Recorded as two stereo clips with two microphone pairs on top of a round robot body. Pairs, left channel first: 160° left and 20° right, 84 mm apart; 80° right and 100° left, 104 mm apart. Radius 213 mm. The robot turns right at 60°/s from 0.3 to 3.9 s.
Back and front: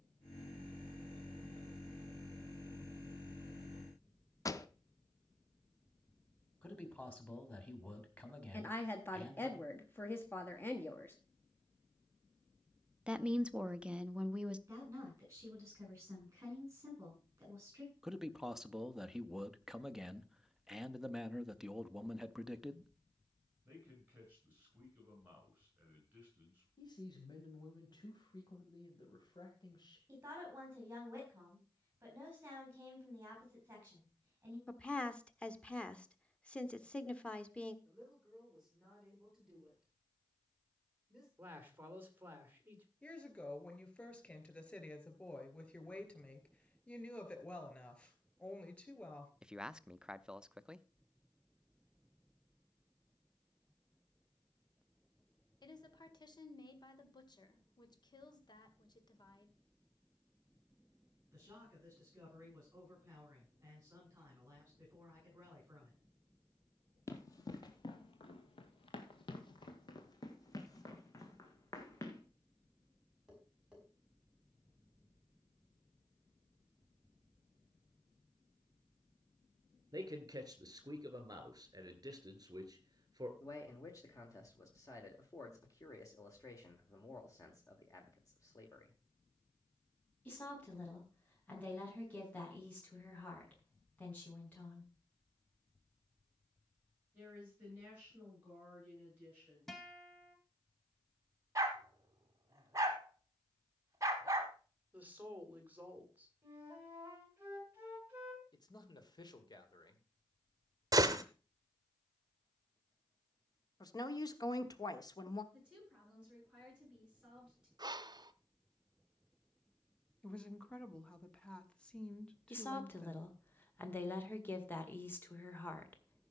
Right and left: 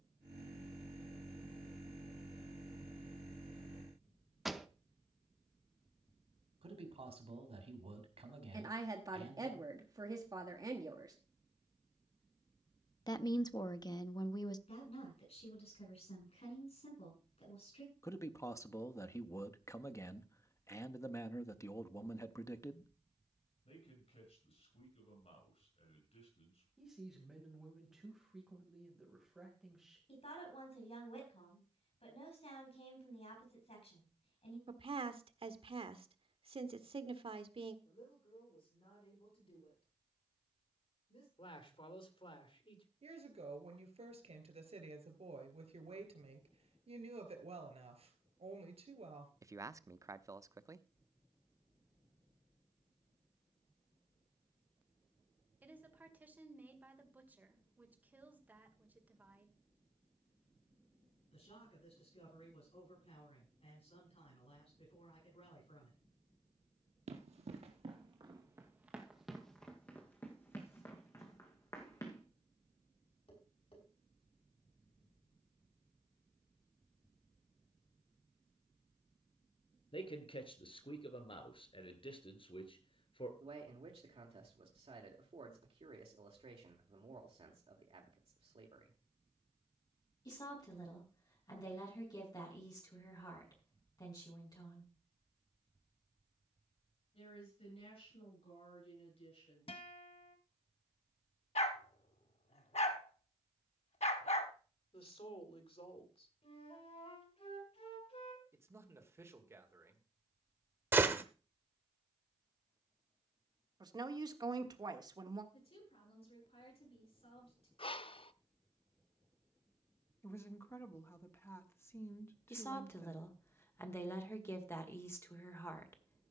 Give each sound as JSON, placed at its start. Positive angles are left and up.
{"t": 4.5, "sound": "a pop", "azimuth_deg": -170, "distance_m": 0.9}
{"t": 6.6, "sound": "a man speaking", "azimuth_deg": 95, "distance_m": 3.0}
{"t": 8.5, "sound": "a woman speaking", "azimuth_deg": 130, "distance_m": 1.6}
{"t": 13.1, "sound": "a woman speaking", "azimuth_deg": -105, "distance_m": 1.0}
{"t": 14.7, "sound": "a woman speaking", "azimuth_deg": -80, "distance_m": 9.0}
{"t": 18.0, "sound": "a man speaking", "azimuth_deg": -115, "distance_m": 1.1}
{"t": 23.6, "sound": "a man speaking", "azimuth_deg": -90, "distance_m": 6.5}
{"t": 26.8, "sound": "a man speaking", "azimuth_deg": -175, "distance_m": 3.0}
{"t": 30.1, "sound": "a woman speaking", "azimuth_deg": -85, "distance_m": 7.5}
{"t": 34.7, "sound": "a woman speaking", "azimuth_deg": 95, "distance_m": 1.3}
{"t": 37.9, "sound": "a woman speaking", "azimuth_deg": -100, "distance_m": 9.5}
{"t": 41.4, "sound": "a man speaking", "azimuth_deg": -85, "distance_m": 2.5}
{"t": 43.0, "sound": "a woman speaking", "azimuth_deg": 90, "distance_m": 3.5}
{"t": 49.4, "sound": "a man speaking", "azimuth_deg": 70, "distance_m": 0.8}
{"t": 55.6, "sound": "a woman speaking", "azimuth_deg": 175, "distance_m": 2.0}
{"t": 61.3, "sound": "a man speaking", "azimuth_deg": -85, "distance_m": 8.5}
{"t": 67.1, "sound": "running footsteps", "azimuth_deg": 100, "distance_m": 1.0}
{"t": 73.3, "sound": "tapping", "azimuth_deg": -100, "distance_m": 5.5}
{"t": 79.9, "sound": "a man speaking", "azimuth_deg": -65, "distance_m": 2.5}
{"t": 83.4, "sound": "a man speaking", "azimuth_deg": 120, "distance_m": 1.8}
{"t": 90.2, "sound": "a woman speaking", "azimuth_deg": -130, "distance_m": 4.0}
{"t": 97.1, "sound": "a woman speaking", "azimuth_deg": -90, "distance_m": 8.5}
{"t": 99.7, "sound": "a guitar", "azimuth_deg": -110, "distance_m": 1.0}
{"t": 101.5, "sound": "a dog barking", "azimuth_deg": -75, "distance_m": 1.1}
{"t": 104.9, "sound": "a woman speaking", "azimuth_deg": -90, "distance_m": 3.0}
{"t": 106.4, "sound": "a flute", "azimuth_deg": -85, "distance_m": 3.5}
{"t": 108.5, "sound": "a man speaking", "azimuth_deg": 160, "distance_m": 2.0}
{"t": 110.9, "sound": "a gunshot", "azimuth_deg": 30, "distance_m": 0.6}
{"t": 113.8, "sound": "a woman speaking", "azimuth_deg": 145, "distance_m": 1.6}
{"t": 115.5, "sound": "a woman speaking", "azimuth_deg": -100, "distance_m": 7.5}
{"t": 117.8, "sound": "breathing", "azimuth_deg": -60, "distance_m": 0.6}
{"t": 120.2, "sound": "a woman speaking", "azimuth_deg": -135, "distance_m": 1.8}
{"t": 122.5, "sound": "a woman speaking", "azimuth_deg": -145, "distance_m": 2.0}